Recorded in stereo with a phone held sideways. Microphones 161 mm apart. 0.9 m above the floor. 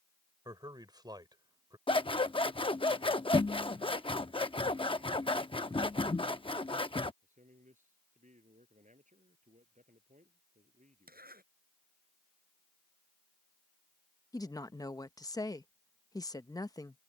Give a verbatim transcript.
Her hurried flight Assuming this to be the work of an amateur, to what definite point does it lead you? He did not know what to say. He said nothing.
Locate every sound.
0.5 s a man speaking: 25° right (ahead or behind)
1.9 s scissors: 35° left (ahead or behind)
7.2 s a man speaking: 50° right (ahead or behind)
11.1 s a zipper: 70° right (ahead or behind)
14.3 s a woman speaking: 25° left (ahead or behind)